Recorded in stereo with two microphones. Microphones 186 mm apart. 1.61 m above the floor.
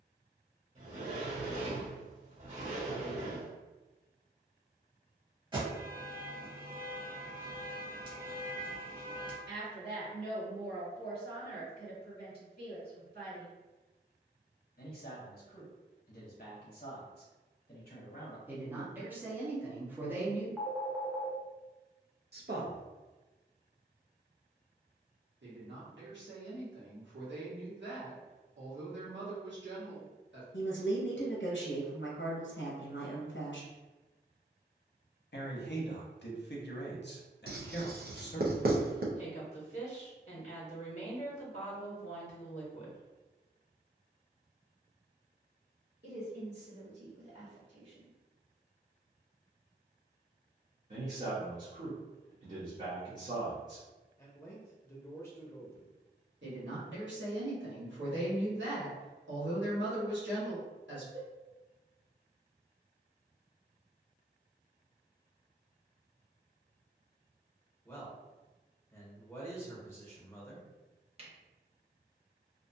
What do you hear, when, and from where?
0.8 s a sliding door: 40° right (ahead or behind), 1.2 m
5.5 s an alarm: 25° right (ahead or behind), 1.1 m
9.5 s a woman speaking: 70° right (ahead or behind), 1.7 m
14.8 s a man speaking: 45° left (ahead or behind), 0.7 m
18.5 s a woman speaking: 10° right (ahead or behind), 0.7 m
20.6 s a phone ringing: 5° right (ahead or behind), 0.6 m
22.3 s a man speaking: 60° right (ahead or behind), 0.7 m
25.4 s a woman speaking: 80° right, 1.2 m
30.5 s a woman speaking: 85° left, 0.6 m
35.3 s a man speaking: 70° left (ahead or behind), 0.7 m
37.5 s writing: 55° right (ahead or behind), 0.5 m
39.1 s a woman speaking: 40° left (ahead or behind), 0.9 m
46.0 s a woman speaking: 70° right (ahead or behind), 1.3 m
50.9 s a man speaking: 40° right (ahead or behind), 0.7 m
54.2 s a man speaking: 15° left (ahead or behind), 0.9 m
56.4 s a woman speaking: 80° right, 1.4 m
61.1 s a cowbell: 55° right (ahead or behind), 1.8 m
67.8 s a man speaking: 15° left (ahead or behind), 0.9 m
71.2 s a camera shutter: 35° right (ahead or behind), 0.9 m